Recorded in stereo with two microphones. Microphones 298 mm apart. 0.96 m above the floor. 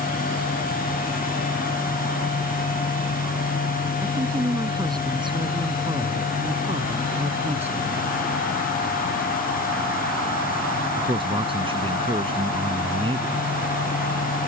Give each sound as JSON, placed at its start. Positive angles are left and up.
{"t": 4.0, "sound": "a woman speaking", "side_deg": -10}
{"t": 11.0, "sound": "a man speaking", "side_deg": -15}